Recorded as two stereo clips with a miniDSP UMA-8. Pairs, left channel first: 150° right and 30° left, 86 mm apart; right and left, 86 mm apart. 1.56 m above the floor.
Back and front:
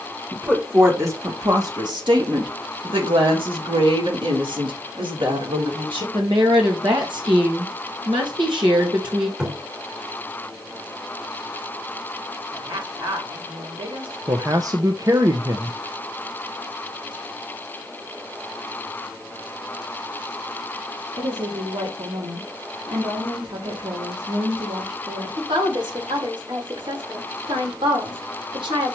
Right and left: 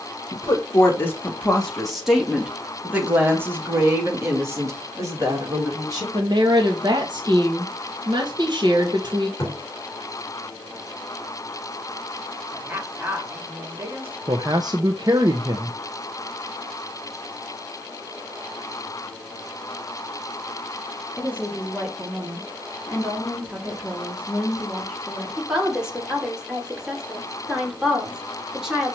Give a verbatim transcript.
To put forth this preposterous statement with a glance as grave and innocent as that of a little child. The merit of that scheme must be shared between... So Hassebu carried him. It is a delightful moment, and all Nantucket dwellers learn to watch for it. He followed this with others as successful, crying falls. The child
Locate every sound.
0.3 s a woman speaking: 45° right, 1.7 m; by 6.0 s 40° left, 5 m
6.1 s a woman speaking: 55° left, 1.6 m
9.4 s a thud: 45° right, 3 m
12.5 s a woman speaking: 20° left, 4 m
14.3 s a man speaking: 65° left, 0.7 m
21.1 s a woman speaking: 15° left, 3 m
25.4 s a woman speaking: 10° left, 3.5 m